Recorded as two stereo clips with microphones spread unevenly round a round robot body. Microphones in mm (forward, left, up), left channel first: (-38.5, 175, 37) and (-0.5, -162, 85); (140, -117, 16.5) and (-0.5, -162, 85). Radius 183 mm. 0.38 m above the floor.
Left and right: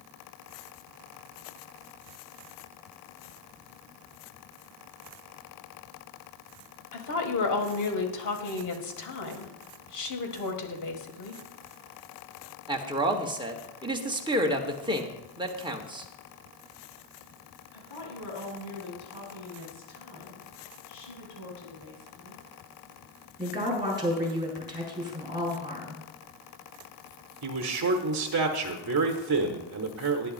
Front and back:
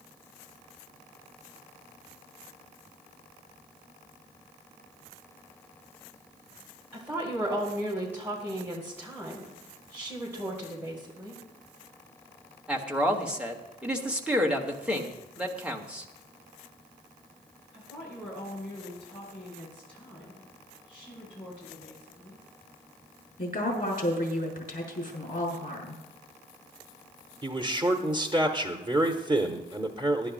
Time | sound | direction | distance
6.9 | a woman speaking | 105° left | 2 m
12.7 | a man speaking | 10° right | 1.3 m
17.7 | a woman speaking | 65° left | 6.5 m
23.4 | a woman speaking | 5° right | 5.5 m
27.4 | a man speaking | 85° right | 1.2 m